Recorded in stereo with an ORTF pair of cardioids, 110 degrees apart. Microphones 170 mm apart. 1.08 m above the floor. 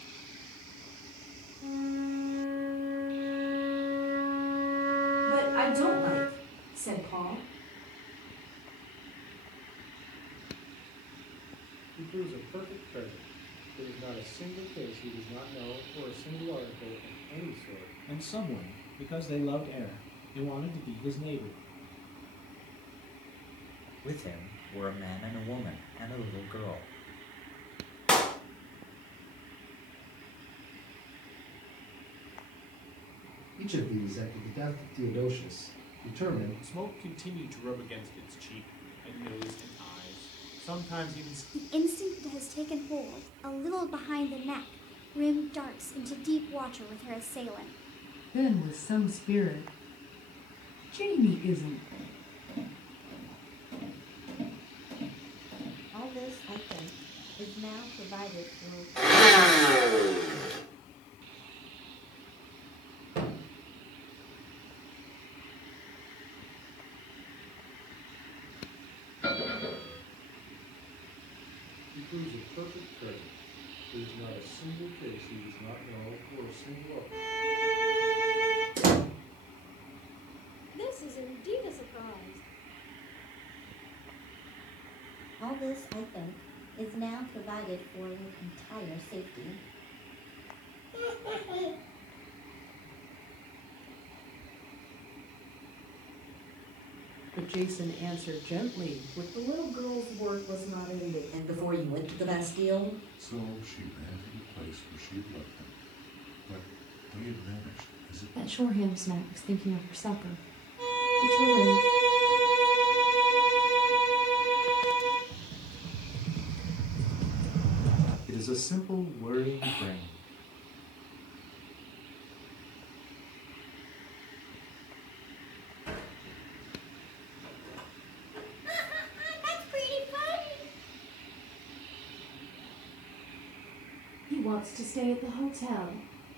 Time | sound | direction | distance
1.6 | a flute | 60° right | 1.7 m
5.3 | a woman speaking | 55° right | 2.5 m
12.0 | a man speaking | 35° right | 1.9 m
18.1 | a man speaking | 35° left | 1.0 m
24.0 | a man speaking | 20° left | 0.8 m
28.1 | a clap | 5° left | 0.9 m
33.6 | a man speaking | 45° right | 1.8 m
36.6 | a man speaking | straight ahead | 1.1 m
41.5 | a woman speaking | straight ahead | 0.6 m
48.3 | a woman speaking | 50° left | 0.7 m
51.9 | a rattle | 45° right | 2.5 m
55.9 | a woman speaking | 5° left | 1.5 m
59.0 | a blender | 5° left | 1.8 m
63.1 | a thud | 70° right | 1.5 m
69.2 | a bell | 10° left | 2 m
71.9 | a man speaking | 40° right | 1.8 m
77.1 | a violin | 15° right | 1.8 m
78.8 | a door slam | 55° right | 1.5 m
80.7 | a woman speaking | 35° left | 0.6 m
85.4 | a woman speaking | 10° left | 3.5 m
90.9 | laughter | 25° right | 3.5 m
97.4 | a woman speaking | 15° right | 1.0 m
99.3 | a woman speaking | 50° right | 2 m
101.3 | a woman speaking | 65° right | 2 m
103.2 | a man speaking | 5° right | 2.5 m
108.3 | a woman speaking | 5° right | 1.2 m
110.8 | a violin | 5° right | 3 m
115.3 | a rattle | 45° right | 0.6 m
118.3 | a man speaking | 25° left | 1.0 m
119.6 | whispering | 15° left | 0.6 m
125.8 | a sliding door | 15° right | 2 m
128.7 | laughter | 10° right | 2.5 m
134.3 | a woman speaking | 50° right | 1.2 m